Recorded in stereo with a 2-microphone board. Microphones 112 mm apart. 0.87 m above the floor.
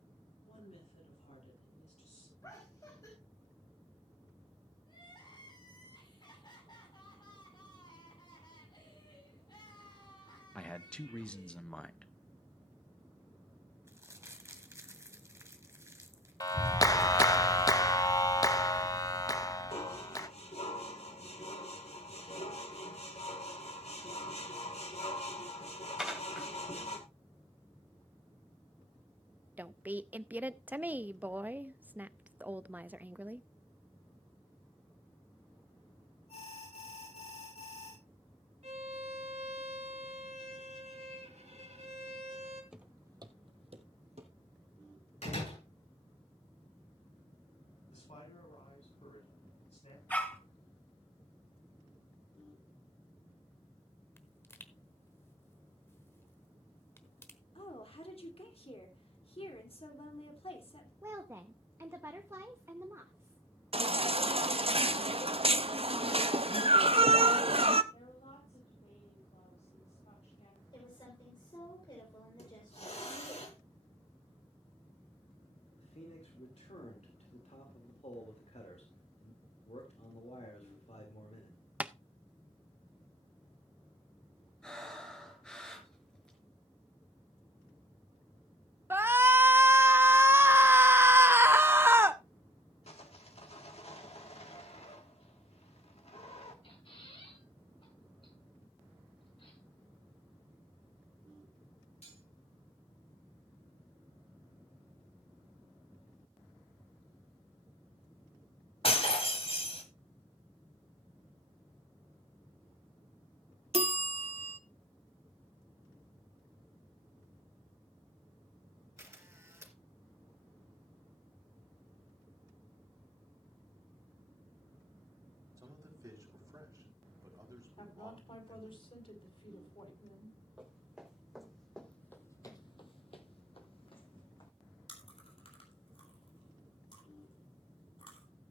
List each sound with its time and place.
0.5 s a woman speaking: 80° left, 9.5 m
2.4 s laughter: 30° left (ahead or behind), 4.5 m
4.9 s crying: 45° left (ahead or behind), 7 m
10.6 s a man speaking: 10° left (ahead or behind), 0.6 m
13.9 s crumpling: 25° right (ahead or behind), 1.3 m
16.4 s a clap: 30° left (ahead or behind), 0.6 m
19.7 s dishes clattering: 70° left (ahead or behind), 2.5 m
26.0 s dishes clattering: 5° right (ahead or behind), 3 m
29.6 s a woman speaking: 15° right (ahead or behind), 0.5 m
36.3 s an alarm: 65° left (ahead or behind), 7.5 m
38.6 s a violin: 80° right, 2 m
42.7 s footsteps: 5° right (ahead or behind), 1.3 m; by 44.3 s 70° right (ahead or behind), 2.5 m
45.2 s a door slam: 75° left (ahead or behind), 9 m
47.9 s a man speaking: 80° left, 7 m
50.1 s a dog barking: 15° left (ahead or behind), 1.9 m
54.2 s a pop: 20° left (ahead or behind), 1.2 m
57.5 s a woman speaking: 60° left (ahead or behind), 3 m
61.0 s a woman speaking: 25° right (ahead or behind), 1.0 m
63.7 s a baby crying: 60° right (ahead or behind), 0.7 m
67.9 s a woman speaking: 75° left (ahead or behind), 4.5 m
70.7 s a woman speaking: 45° left (ahead or behind), 4.5 m
72.4 s a hiss: 70° left (ahead or behind), 3.5 m
75.8 s a man speaking: 75° left (ahead or behind), 3 m
81.8 s tapping: 10° right (ahead or behind), 0.6 m
84.6 s breathing: 10° left (ahead or behind), 3.5 m
88.9 s a shout: 20° right (ahead or behind), 0.8 m
92.9 s sawing: 65° left (ahead or behind), 1.8 m
96.6 s a squeak: 55° left (ahead or behind), 5 m
102.0 s cutlery clinking: 70° left (ahead or behind), 7 m
108.8 s breaking glass: 60° left (ahead or behind), 2.5 m
113.7 s a bell: 60° right (ahead or behind), 0.7 m
119.0 s a camera shutter: 25° right (ahead or behind), 2.5 m
125.6 s a man speaking: 30° right (ahead or behind), 4.5 m
127.8 s a woman speaking: 55° left (ahead or behind), 4.5 m
130.6 s footsteps: 10° right (ahead or behind), 3.5 m; by 134.5 s 45° left (ahead or behind), 3 m
134.9 s chewing: 55° left (ahead or behind), 4 m